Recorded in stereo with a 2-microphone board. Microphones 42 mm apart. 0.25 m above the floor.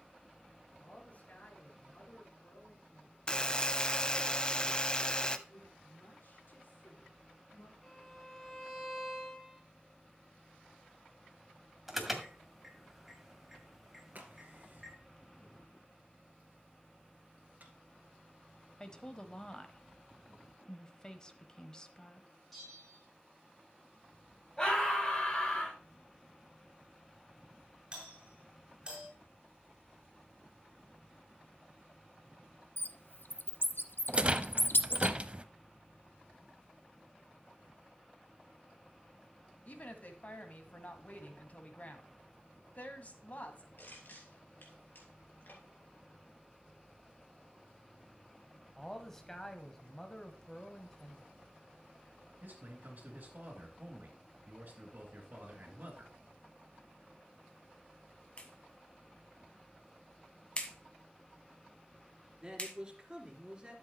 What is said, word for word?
I told a lie, and her face became scarlet. Even if they fire me for not waiting until we ground, there's lots of it. All the sky was mother of pearl and tender. His claim comes to his father only, yours through both your father and mother. That it was coming was that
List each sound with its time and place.
0.8 s a man speaking: 45° left (ahead or behind), 4.5 m
3.3 s a buzzer: 25° left (ahead or behind), 0.6 m
5.5 s a woman speaking: 60° left (ahead or behind), 4.5 m
7.8 s a violin: 5° left (ahead or behind), 2.5 m
11.9 s an alarm: 5° right (ahead or behind), 1.8 m
14.2 s a crack: 45° right (ahead or behind), 1.9 m
18.8 s a woman speaking: 20° left (ahead or behind), 1.0 m
22.5 s a bell: centre (ahead or behind), 6.5 m
24.6 s a scream: 20° left (ahead or behind), 7.5 m
27.9 s a doorbell: 20° right (ahead or behind), 6 m
32.8 s a bird: 65° left (ahead or behind), 0.5 m
34.1 s a rattle: 30° right (ahead or behind), 0.5 m
39.6 s a woman speaking: 45° left (ahead or behind), 1.8 m
43.8 s crushing: 60° left (ahead or behind), 3.5 m
48.8 s a man speaking: 10° left (ahead or behind), 1.1 m
52.4 s a man speaking: 50° right (ahead or behind), 3 m
58.4 s a clap: 30° left (ahead or behind), 1.4 m
62.4 s a man speaking: 25° right (ahead or behind), 3 m